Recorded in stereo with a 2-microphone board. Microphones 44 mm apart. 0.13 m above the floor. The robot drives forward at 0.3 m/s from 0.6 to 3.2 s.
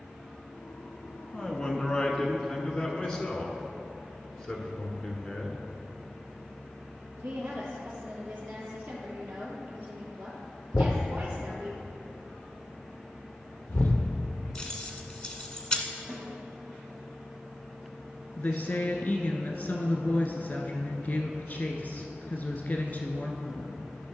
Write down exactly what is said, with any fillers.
I wonder I didn't think of that myself, said the Pumpkinhead. We had a specimen of his nasty temper, you know, continued Fluff. Yes, twice now we... They say at Egan that some of the boys this afternoon gave up the chase because it was getting too warm for them.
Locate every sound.
1.3 s a man speaking: 15° left (ahead or behind), 1.2 m; by 5.7 s 10° left (ahead or behind), 1.4 m
7.2 s a woman speaking: 50° right (ahead or behind), 2.5 m
10.7 s a thud: 45° left (ahead or behind), 0.9 m
14.6 s keys jangling: 20° left (ahead or behind), 0.8 m
16.1 s a snare drum: 25° right (ahead or behind), 1.8 m
18.4 s a woman speaking: 40° left (ahead or behind), 1.4 m